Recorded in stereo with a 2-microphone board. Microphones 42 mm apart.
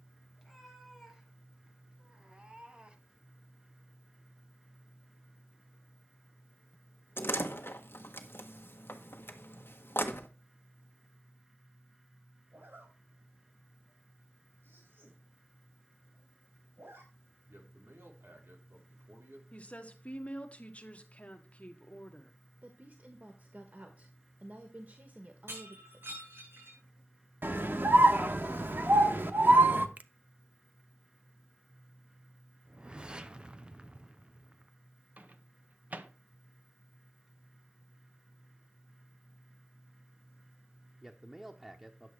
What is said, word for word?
Get the mail packet of the twentieth. He says female teachers can't keep order. That beast in box got out, and I have been chasing it all over the place. Get the mail packet of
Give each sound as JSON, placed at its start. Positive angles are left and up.
{"t": 0.4, "sound": "a cat meowing", "side_deg": -10, "distance_m": 3.0}
{"t": 7.2, "sound": "a door slam", "side_deg": 65, "distance_m": 1.2}
{"t": 12.5, "sound": "a zipper", "side_deg": -75, "distance_m": 4.5}
{"t": 17.5, "sound": "a man speaking", "side_deg": -75, "distance_m": 3.5}
{"t": 19.5, "sound": "a woman speaking", "side_deg": 35, "distance_m": 1.7}
{"t": 22.6, "sound": "a woman speaking", "side_deg": -45, "distance_m": 1.4}
{"t": 25.5, "sound": "breaking glass", "side_deg": -80, "distance_m": 7.5}
{"t": 27.4, "sound": "a scream", "side_deg": -55, "distance_m": 1.3}
{"t": 30.0, "sound": "a finger snap", "side_deg": -45, "distance_m": 0.6}
{"t": 32.6, "sound": "a whoosh", "side_deg": -25, "distance_m": 0.7}
{"t": 35.2, "sound": "a microwave", "side_deg": -40, "distance_m": 0.8}
{"t": 41.0, "sound": "a man speaking", "side_deg": -15, "distance_m": 0.8}